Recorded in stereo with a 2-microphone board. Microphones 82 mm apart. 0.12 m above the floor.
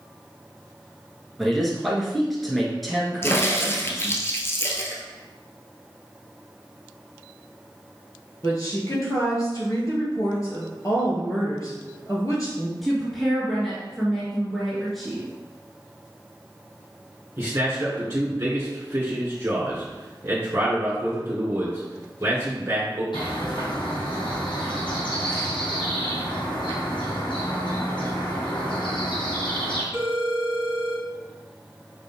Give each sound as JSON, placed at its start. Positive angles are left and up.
{"t": 1.4, "sound": "a man speaking", "side_deg": 0, "distance_m": 1.5}
{"t": 3.2, "sound": "a crack", "side_deg": 30, "distance_m": 0.8}
{"t": 8.4, "sound": "a woman speaking", "side_deg": 45, "distance_m": 1.9}
{"t": 12.8, "sound": "a woman speaking", "side_deg": 0, "distance_m": 2.0}
{"t": 17.4, "sound": "a man speaking", "side_deg": -30, "distance_m": 1.6}
{"t": 23.1, "sound": "a bird", "side_deg": 75, "distance_m": 2.0}
{"t": 29.9, "sound": "a phone ringing", "side_deg": -35, "distance_m": 1.9}